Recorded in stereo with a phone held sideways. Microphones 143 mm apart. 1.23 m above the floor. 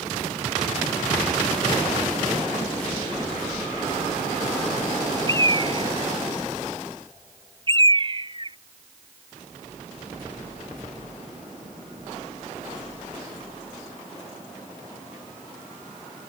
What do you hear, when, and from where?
5.3 s a bird: 35° right (ahead or behind)